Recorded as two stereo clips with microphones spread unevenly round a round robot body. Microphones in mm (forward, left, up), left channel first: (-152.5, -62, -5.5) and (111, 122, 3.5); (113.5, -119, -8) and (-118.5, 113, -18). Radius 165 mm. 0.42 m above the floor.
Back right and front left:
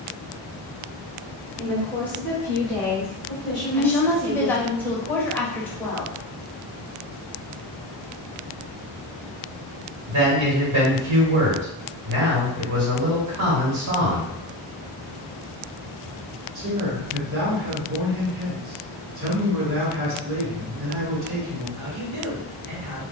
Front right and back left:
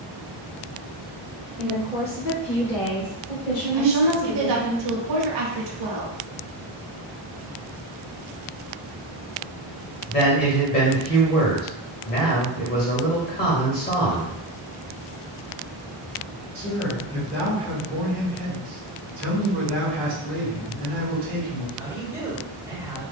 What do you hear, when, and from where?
1.6 s a woman speaking: 135° left, 1.4 m; by 4.7 s 75° right, 2.0 m
3.7 s a woman speaking: 135° left, 1.6 m
10.1 s a man speaking: 15° left, 1.9 m
16.6 s a man speaking: 80° left, 2 m
21.8 s a man speaking: 55° left, 1.7 m